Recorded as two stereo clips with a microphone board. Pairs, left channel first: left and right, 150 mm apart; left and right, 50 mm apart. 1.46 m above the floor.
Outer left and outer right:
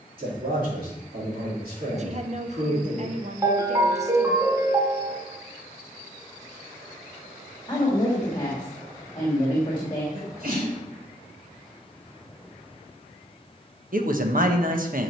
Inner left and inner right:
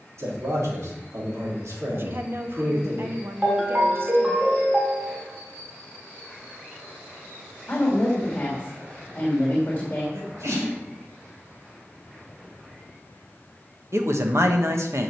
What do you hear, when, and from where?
0.2 s a man speaking: 80° right, 4.5 m
2.0 s a woman speaking: 50° right (ahead or behind), 1.0 m
3.4 s a ringtone: 25° right (ahead or behind), 2 m
7.7 s a woman speaking: 30° left (ahead or behind), 2.5 m
10.1 s a sneeze: 85° right, 5 m
13.9 s a man speaking: 65° right (ahead or behind), 1.4 m